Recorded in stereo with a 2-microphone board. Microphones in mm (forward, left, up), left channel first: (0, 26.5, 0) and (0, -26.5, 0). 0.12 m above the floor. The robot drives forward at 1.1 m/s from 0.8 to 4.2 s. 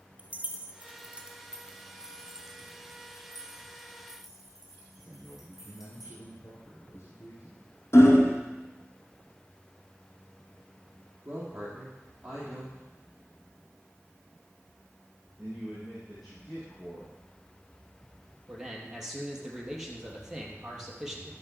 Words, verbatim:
Well, partner, I don't. Then you admit that you did quarrel. Or then, as soon as the relations of a thing are sufficiently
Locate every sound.
0.2 s keys jangling: 25° right (ahead or behind), 1.1 m; by 6.0 s 5° right (ahead or behind), 4 m
5.0 s a man speaking: 55° left (ahead or behind), 3.5 m
7.9 s hammering: 55° left (ahead or behind), 2 m
11.2 s a woman speaking: 20° right (ahead or behind), 3.5 m
15.4 s a man speaking: centre (ahead or behind), 4 m
18.5 s a man speaking: 10° right (ahead or behind), 2.5 m